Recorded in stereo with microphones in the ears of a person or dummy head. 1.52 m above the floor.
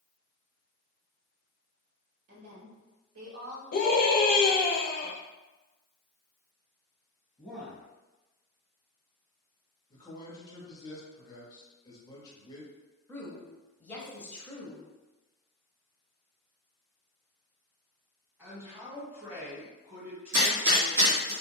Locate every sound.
2.3 s a woman speaking: 50° right (ahead or behind), 0.8 m; by 3.6 s 85° right, 0.9 m
3.7 s a scream: 45° left (ahead or behind), 0.5 m
7.4 s a man speaking: centre (ahead or behind), 1.5 m
9.9 s a man speaking: 25° left (ahead or behind), 0.9 m
13.1 s a woman speaking: 10° left (ahead or behind), 0.6 m
18.4 s a man speaking: 5° right (ahead or behind), 1.5 m
20.3 s a gunshot: 55° right (ahead or behind), 1.6 m